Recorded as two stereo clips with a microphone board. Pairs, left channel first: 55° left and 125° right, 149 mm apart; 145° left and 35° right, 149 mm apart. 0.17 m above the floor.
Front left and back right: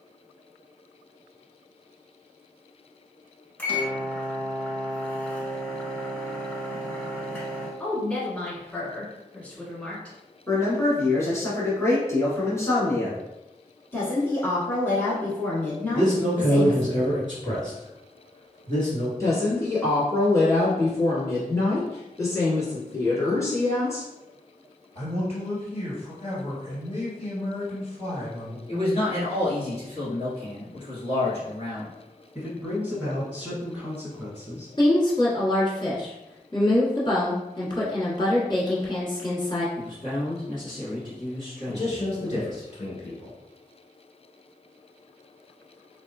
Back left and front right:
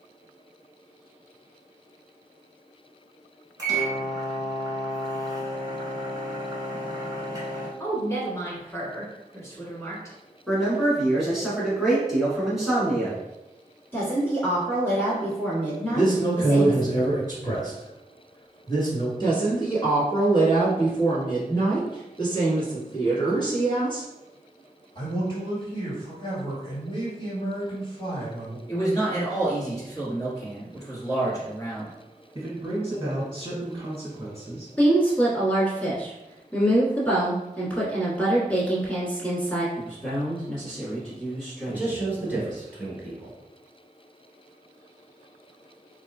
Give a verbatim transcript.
Oh, never mind her, Firstwood remarked. For a number of years, I suffered a great deal from insomnia. Doesn't the opera let out before midnight? This no code has ever expressed. This no Doesn't the opera let out before midnight? The same as the theaters, he asked. I want to live here forever and wave the American flag on. It was not at all easy to fill the milk can, which was large and round. If it brings about certain consequences. Clean and split a large fish. Remove the bone and put in a buttered baking pan skin side. It was found necessary to use strategy. It just shows the difference between people.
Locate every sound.
3.6 s a microwave: 5° right, 1.0 m
7.8 s a woman speaking: 120° left, 1.2 m
10.5 s a man speaking: 45° left, 1.2 m
13.9 s a woman speaking: 100° left, 1.1 m
15.9 s a man speaking: 95° left, 2.0 m
19.2 s a woman speaking: 110° left, 1.6 m
24.9 s a man speaking: 95° left, 1.9 m
28.7 s a man speaking: 85° left, 1.7 m
32.4 s a man speaking: 55° right, 1.3 m
34.8 s a woman speaking: 75° left, 1.3 m
39.8 s a man speaking: 70° left, 1.3 m
41.7 s a man speaking: 40° left, 1.5 m